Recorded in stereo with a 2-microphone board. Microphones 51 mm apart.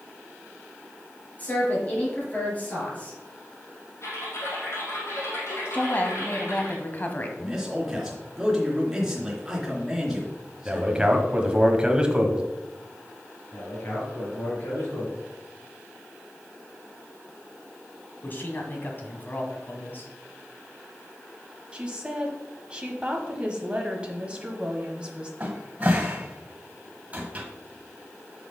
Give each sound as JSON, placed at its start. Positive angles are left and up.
{"t": 1.4, "sound": "a woman speaking", "side_deg": 30, "distance_m": 4.0}
{"t": 4.0, "sound": "typing on a keyboard", "side_deg": 65, "distance_m": 3.0}
{"t": 5.7, "sound": "a woman speaking", "side_deg": 35, "distance_m": 1.2}
{"t": 7.4, "sound": "a man speaking", "side_deg": -10, "distance_m": 3.5}
{"t": 10.7, "sound": "a man speaking", "side_deg": -15, "distance_m": 1.2}
{"t": 13.5, "sound": "a man speaking", "side_deg": 50, "distance_m": 3.5}
{"t": 18.2, "sound": "a man speaking", "side_deg": 40, "distance_m": 1.7}
{"t": 21.7, "sound": "a woman speaking", "side_deg": -20, "distance_m": 1.2}
{"t": 25.4, "sound": "a cupboard door", "side_deg": -30, "distance_m": 1.9}